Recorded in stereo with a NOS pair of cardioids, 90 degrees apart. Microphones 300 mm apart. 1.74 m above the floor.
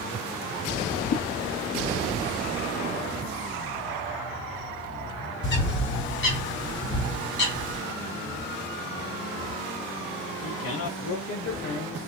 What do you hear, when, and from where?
1.1 s a whoosh: 60° left, 1.4 m
5.4 s a bird: 40° left, 1.5 m
10.4 s a man speaking: 55° left, 2.5 m